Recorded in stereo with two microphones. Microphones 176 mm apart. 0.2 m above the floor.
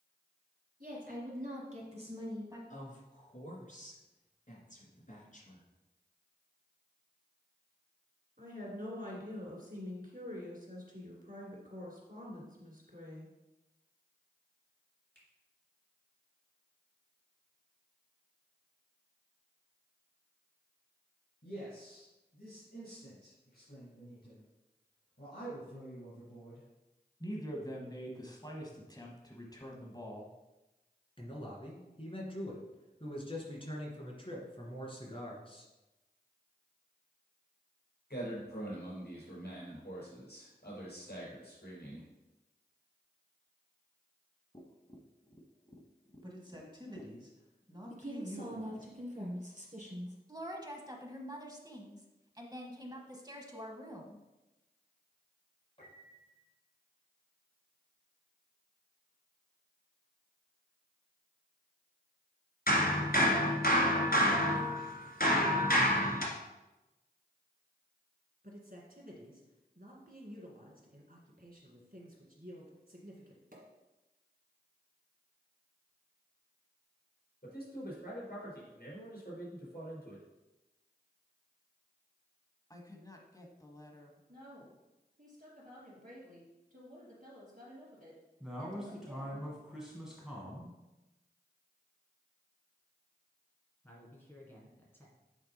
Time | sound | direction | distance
0.8 | a woman speaking | 60° right (ahead or behind) | 2.5 m
2.7 | a woman speaking | 45° left (ahead or behind) | 2 m
8.4 | a woman speaking | 55° right (ahead or behind) | 2.5 m
15.2 | a finger snap | 10° left (ahead or behind) | 2.5 m
21.4 | a man speaking | 60° left (ahead or behind) | 3.5 m
27.2 | a man speaking | 25° left (ahead or behind) | 1.1 m
31.2 | a man speaking | 30° left (ahead or behind) | 1.9 m
38.1 | a man speaking | 65° left (ahead or behind) | 3.5 m
44.5 | tapping | 30° left (ahead or behind) | 0.8 m
46.2 | a man speaking | 25° right (ahead or behind) | 1.6 m
47.9 | a woman speaking | 45° right (ahead or behind) | 2 m
50.3 | a woman speaking | 20° right (ahead or behind) | 1.0 m
55.8 | a piano | 35° left (ahead or behind) | 4 m
62.7 | hammering | 60° left (ahead or behind) | 1.7 m
68.4 | a man speaking | 55° right (ahead or behind) | 2 m
73.5 | a pop | 55° right (ahead or behind) | 1.7 m
77.4 | a man speaking | 60° left (ahead or behind) | 3.5 m
82.7 | a woman speaking | 20° left (ahead or behind) | 1.0 m
84.3 | a woman speaking | 55° right (ahead or behind) | 3 m
88.4 | a man speaking | 5° right (ahead or behind) | 1.6 m
93.8 | a man speaking | 10° left (ahead or behind) | 2 m